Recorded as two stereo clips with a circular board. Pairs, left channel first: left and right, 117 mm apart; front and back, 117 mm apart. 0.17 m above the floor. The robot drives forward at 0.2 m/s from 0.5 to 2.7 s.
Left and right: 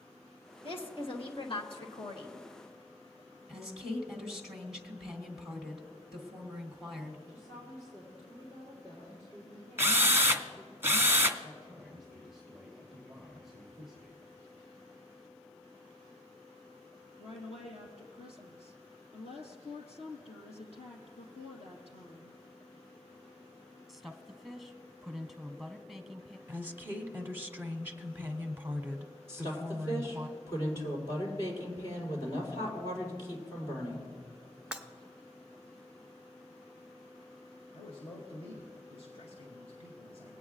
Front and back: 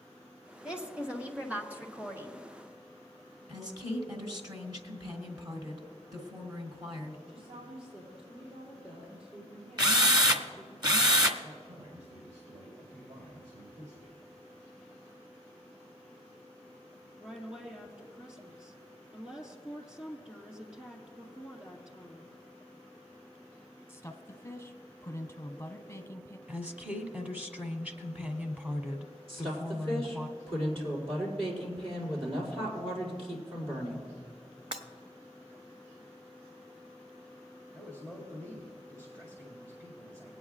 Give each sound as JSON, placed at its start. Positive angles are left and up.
{"t": 0.6, "sound": "a woman speaking", "azimuth_deg": 100, "distance_m": 1.5}
{"t": 3.5, "sound": "a woman speaking", "azimuth_deg": -170, "distance_m": 1.5}
{"t": 7.3, "sound": "a woman speaking", "azimuth_deg": 145, "distance_m": 4.5}
{"t": 9.8, "sound": "a drill", "azimuth_deg": -150, "distance_m": 0.9}
{"t": 11.4, "sound": "a man speaking", "azimuth_deg": 180, "distance_m": 3.0}
{"t": 17.2, "sound": "a woman speaking", "azimuth_deg": 100, "distance_m": 2.5}
{"t": 23.9, "sound": "a woman speaking", "azimuth_deg": -10, "distance_m": 1.0}
{"t": 26.5, "sound": "a woman speaking", "azimuth_deg": -125, "distance_m": 1.1}
{"t": 29.3, "sound": "a woman speaking", "azimuth_deg": 145, "distance_m": 4.5}
{"t": 34.7, "sound": "breaking glass", "azimuth_deg": -170, "distance_m": 0.9}
{"t": 37.7, "sound": "a man speaking", "azimuth_deg": 120, "distance_m": 2.0}